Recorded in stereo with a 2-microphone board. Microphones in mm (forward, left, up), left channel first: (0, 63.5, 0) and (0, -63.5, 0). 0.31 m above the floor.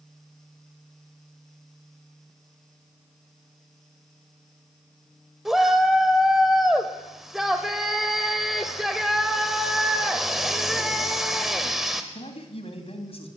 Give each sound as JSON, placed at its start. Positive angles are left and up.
{"t": 5.5, "sound": "a shout", "side_deg": 0, "distance_m": 0.9}
{"t": 12.1, "sound": "a man speaking", "side_deg": 50, "distance_m": 2.5}